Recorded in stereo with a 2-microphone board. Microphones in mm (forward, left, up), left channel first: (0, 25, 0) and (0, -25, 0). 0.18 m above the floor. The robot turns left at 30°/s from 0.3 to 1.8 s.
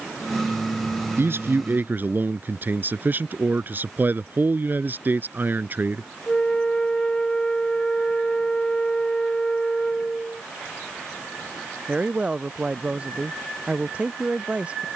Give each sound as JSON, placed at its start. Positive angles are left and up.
{"t": 1.2, "sound": "a man speaking", "side_deg": -55}
{"t": 6.3, "sound": "a flute", "side_deg": 15}
{"t": 11.9, "sound": "a woman speaking", "side_deg": -25}